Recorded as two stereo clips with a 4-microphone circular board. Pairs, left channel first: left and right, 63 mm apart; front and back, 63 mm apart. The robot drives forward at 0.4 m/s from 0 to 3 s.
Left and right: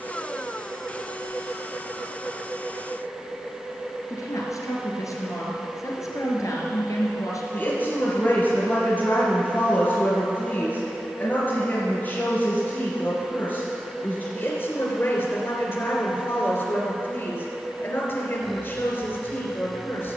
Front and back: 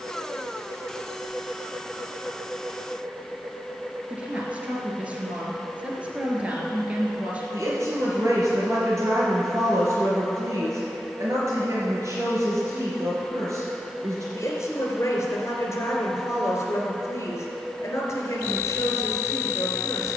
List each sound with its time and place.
4.1 s a woman speaking: 115° left, 3 m
7.5 s a woman speaking: 145° left, 3 m
14.3 s a woman speaking: 40° left, 3 m